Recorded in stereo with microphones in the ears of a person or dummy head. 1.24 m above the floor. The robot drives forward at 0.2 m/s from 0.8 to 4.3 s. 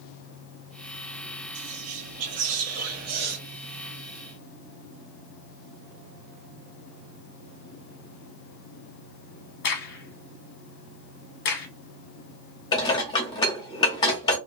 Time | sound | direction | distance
1.6 | whispering | 35° right (ahead or behind) | 0.7 m
9.6 | a crack | 45° left (ahead or behind) | 0.7 m
12.7 | dishes clattering | 20° left (ahead or behind) | 0.7 m